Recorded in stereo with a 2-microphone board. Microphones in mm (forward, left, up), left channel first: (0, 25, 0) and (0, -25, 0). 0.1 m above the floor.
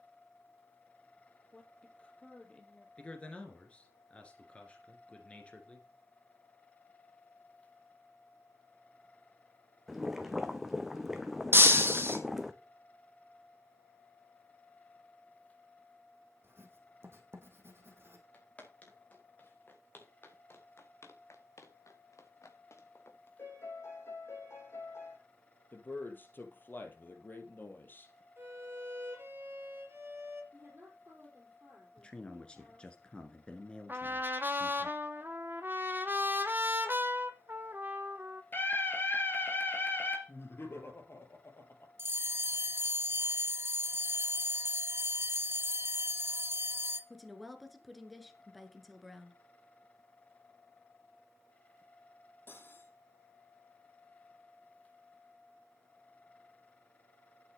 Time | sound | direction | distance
1.5 | a woman speaking | 20° left (ahead or behind) | 2 m
3.0 | a man speaking | 25° left (ahead or behind) | 1.9 m
9.9 | boiling | 10° right (ahead or behind) | 1.1 m
11.5 | breaking glass | 50° right (ahead or behind) | 1.3 m
16.4 | writing | 50° right (ahead or behind) | 1.9 m
18.3 | footsteps | 35° left (ahead or behind) | 4.5 m
23.4 | a piano | 60° left (ahead or behind) | 3.5 m
25.7 | a man speaking | 45° left (ahead or behind) | 2 m
28.4 | a violin | 55° right (ahead or behind) | 3 m
30.5 | a woman speaking | 50° right (ahead or behind) | 4 m
32.0 | a man speaking | 20° left (ahead or behind) | 1.3 m
33.9 | a trumpet | 40° right (ahead or behind) | 0.8 m
38.5 | a scream | 45° left (ahead or behind) | 2.5 m
40.3 | laughter | 55° left (ahead or behind) | 2.5 m
42.0 | a bell | 55° right (ahead or behind) | 0.7 m
47.1 | a woman speaking | centre (ahead or behind) | 1.3 m
52.5 | cutlery clinking | 45° left (ahead or behind) | 2 m